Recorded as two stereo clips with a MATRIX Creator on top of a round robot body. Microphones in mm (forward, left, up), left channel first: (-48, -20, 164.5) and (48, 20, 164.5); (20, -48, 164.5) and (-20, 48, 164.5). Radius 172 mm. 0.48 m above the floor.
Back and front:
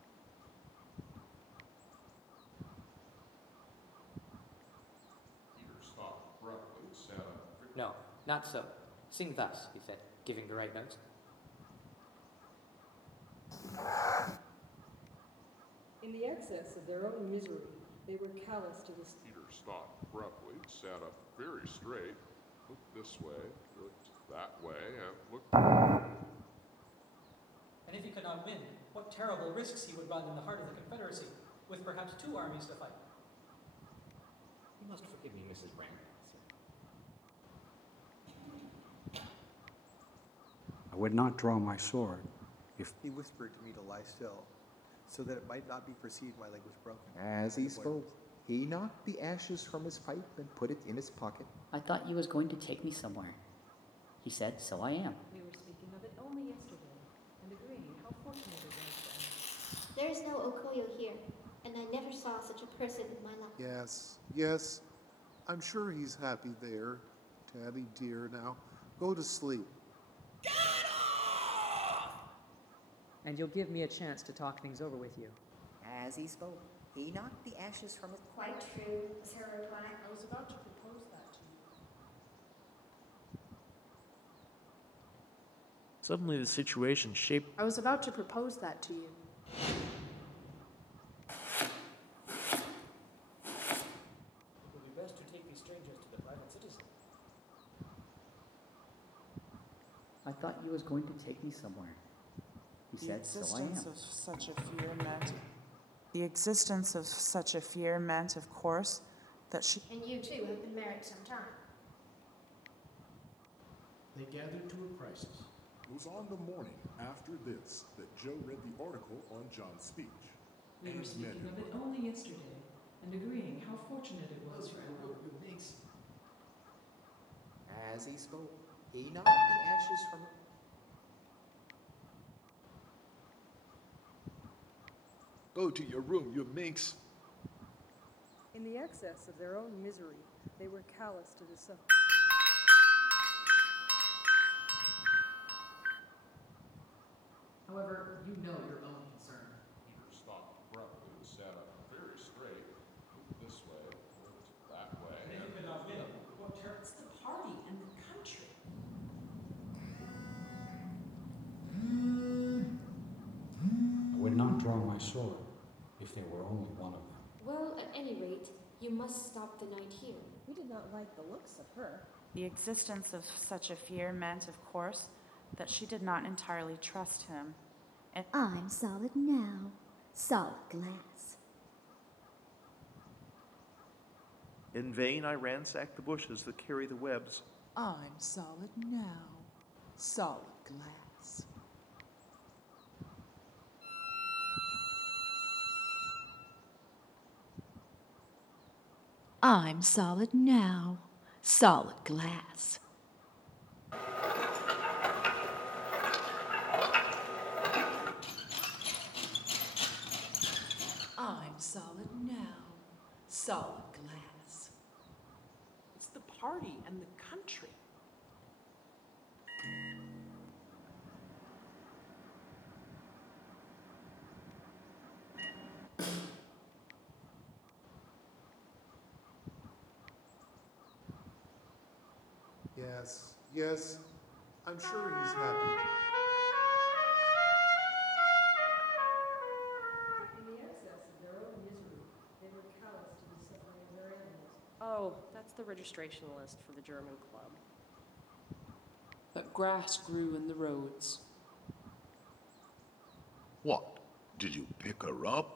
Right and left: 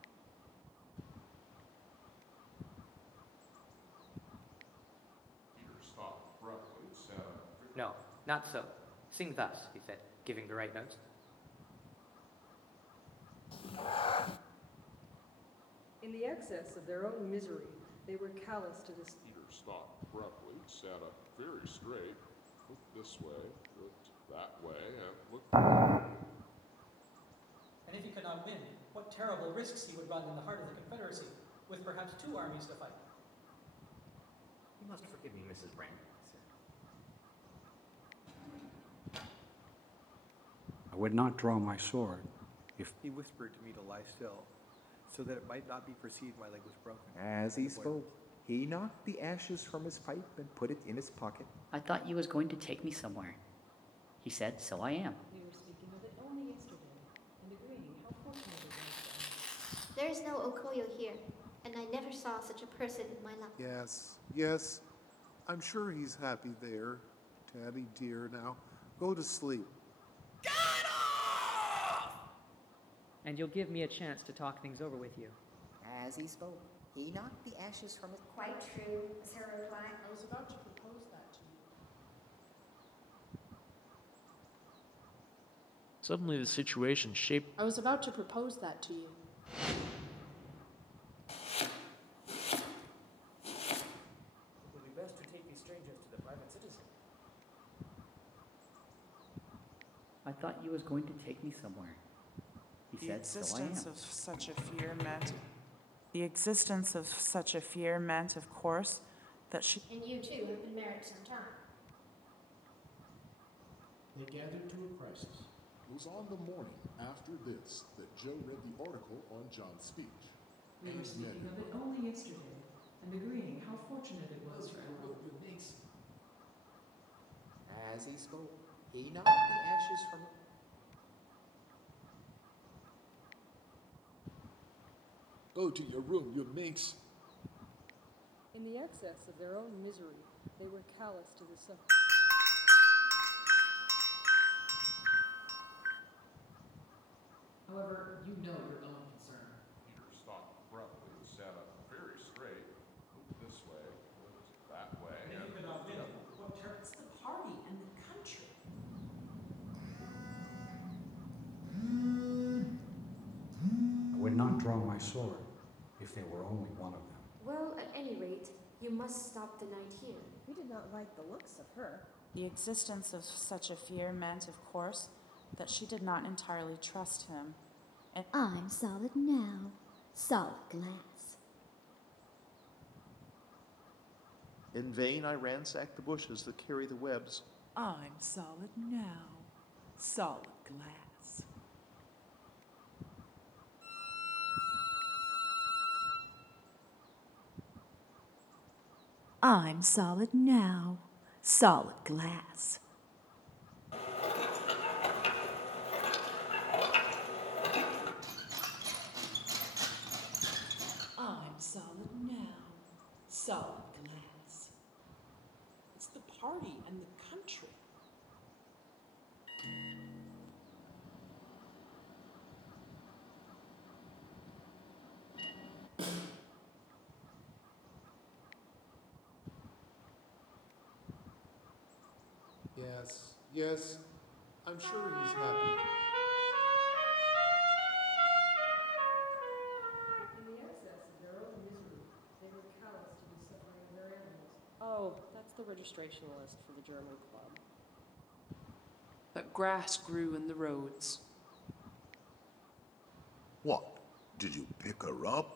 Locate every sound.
5.6 s a man speaking: 165° right, 5.5 m; by 7.7 s 170° left, 6 m
7.8 s a man speaking: 175° right, 1.9 m
13.5 s a cat meowing: 100° right, 0.5 m
16.0 s a woman speaking: 15° left, 2.5 m
19.2 s a man speaking: 80° right, 1.5 m
25.5 s boiling: 65° left, 0.6 m
27.9 s a man speaking: 160° left, 4.5 m
34.8 s a man speaking: straight ahead, 3 m
38.3 s a drawer: 30° left, 2.5 m
40.9 s a man speaking: 165° left, 0.9 m
43.0 s a man speaking: 170° left, 1.3 m
47.1 s a man speaking: 120° right, 1.0 m
51.7 s a man speaking: 170° right, 1.6 m
55.3 s a woman speaking: 120° left, 3 m
58.3 s tearing paper: 150° right, 2.5 m
60.0 s a woman speaking: 155° right, 3 m
63.6 s a man speaking: 20° right, 0.9 m
70.4 s a shout: 20° left, 3.5 m
73.2 s a man speaking: 135° right, 1.0 m
75.8 s a man speaking: 70° left, 1.7 m
78.3 s a woman speaking: 140° right, 7 m
80.0 s a woman speaking: 120° right, 4.5 m
86.0 s a man speaking: 125° right, 0.7 m
87.6 s a woman speaking: 145° left, 1.6 m
89.5 s a whoosh: 165° right, 4.5 m
91.3 s chopping: 85° right, 2 m
94.6 s a man speaking: 175° left, 3 m
100.2 s a man speaking: 170° left, 1.6 m
103.0 s a woman speaking: 25° left, 1.6 m
104.3 s knocking: 50° right, 4 m
106.1 s a woman speaking: 55° left, 0.8 m
109.9 s a woman speaking: 145° left, 5 m
114.2 s a man speaking: 145° left, 5 m
115.9 s a man speaking: 100° right, 2.0 m
120.8 s a woman speaking: 170° left, 7 m
124.5 s a man speaking: 110° right, 6 m
127.7 s a man speaking: 70° left, 2.5 m
129.3 s a piano: 155° left, 2.5 m
135.6 s a man speaking: 125° left, 1.1 m
138.5 s a woman speaking: 140° left, 1.1 m
141.9 s a doorbell: 80° left, 1.2 m
147.7 s a man speaking: 95° right, 7 m
149.9 s a man speaking: 140° right, 4 m
155.2 s a man speaking: 165° right, 10 m
156.8 s a woman speaking: 135° right, 7 m
158.6 s a phone buzzing: 165° left, 3 m
164.1 s a man speaking: 130° right, 2.5 m
167.4 s a woman speaking: 170° left, 3 m
170.5 s a woman speaking: 15° right, 1.7 m
172.4 s a woman speaking: 50° right, 1.3 m
178.3 s a woman speaking: 30° right, 0.9 m
184.7 s a man speaking: 95° right, 1.0 m
187.8 s a woman speaking: 170° left, 1.2 m
193.8 s a violin: straight behind, 5 m
199.4 s a woman speaking: 135° left, 0.7 m
203.9 s dishes clattering: 80° right, 2.5 m
208.2 s a squeak: 170° left, 1.2 m
211.2 s a woman speaking: 110° left, 3 m
215.9 s a woman speaking: 125° left, 1.8 m
219.5 s a microwave: 45° right, 1.1 m
226.0 s a snare drum: 150° left, 8 m
232.8 s a man speaking: 100° right, 2.5 m
234.8 s a trumpet: 145° left, 1.9 m
240.3 s a woman speaking: 115° right, 7.5 m
244.8 s a woman speaking: 115° left, 1.7 m
249.3 s a woman speaking: 155° right, 1.5 m
253.6 s a man speaking: 95° right, 1.0 m